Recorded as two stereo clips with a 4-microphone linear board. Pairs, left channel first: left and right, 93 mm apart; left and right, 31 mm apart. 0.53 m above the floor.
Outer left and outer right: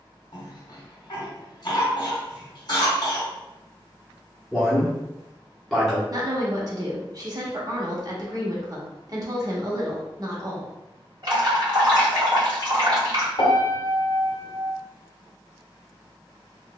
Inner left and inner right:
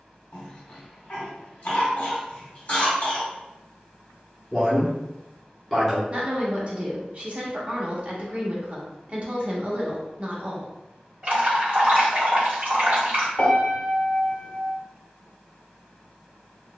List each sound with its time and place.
0.3 s a cough: 50° left (ahead or behind), 1.8 m
4.5 s a man speaking: centre (ahead or behind), 0.9 m
6.1 s a woman speaking: 40° right (ahead or behind), 0.9 m
11.2 s dripping: 55° right (ahead or behind), 2.0 m
13.4 s a piano: 70° left (ahead or behind), 1.2 m